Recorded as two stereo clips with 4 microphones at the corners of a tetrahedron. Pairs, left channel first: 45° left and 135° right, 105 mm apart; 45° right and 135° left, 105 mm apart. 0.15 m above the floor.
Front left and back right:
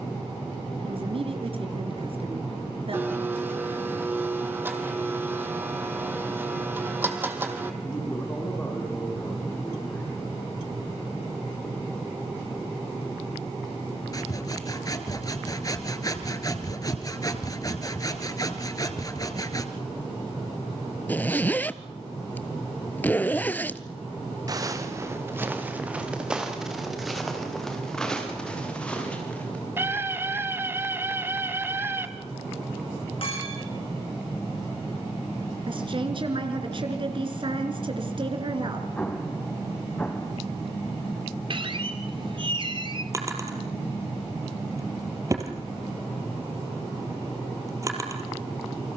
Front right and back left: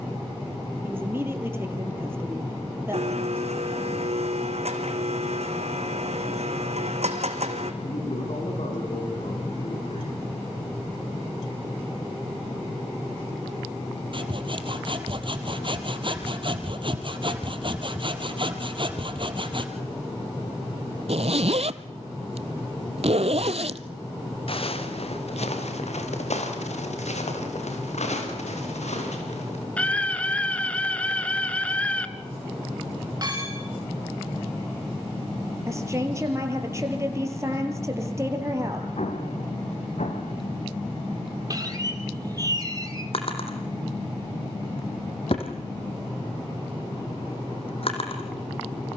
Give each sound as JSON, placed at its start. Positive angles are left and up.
{"t": 0.8, "sound": "a woman speaking", "azimuth_deg": -160, "distance_m": 3.0}
{"t": 2.9, "sound": "a blender", "azimuth_deg": 155, "distance_m": 2.0}
{"t": 7.8, "sound": "a man speaking", "azimuth_deg": -30, "distance_m": 8.5}
{"t": 14.1, "sound": "sawing", "azimuth_deg": 100, "distance_m": 1.9}
{"t": 21.1, "sound": "a zipper", "azimuth_deg": 120, "distance_m": 0.6}
{"t": 24.5, "sound": "footsteps", "azimuth_deg": -80, "distance_m": 3.5}
{"t": 29.8, "sound": "a scream", "azimuth_deg": -105, "distance_m": 1.7}
{"t": 33.2, "sound": "a clink", "azimuth_deg": 80, "distance_m": 7.0}
{"t": 35.7, "sound": "a woman speaking", "azimuth_deg": -165, "distance_m": 3.5}
{"t": 39.0, "sound": "an explosion", "azimuth_deg": -35, "distance_m": 3.5}
{"t": 41.5, "sound": "a squeak", "azimuth_deg": -170, "distance_m": 2.5}
{"t": 43.1, "sound": "a drawer", "azimuth_deg": -75, "distance_m": 3.5}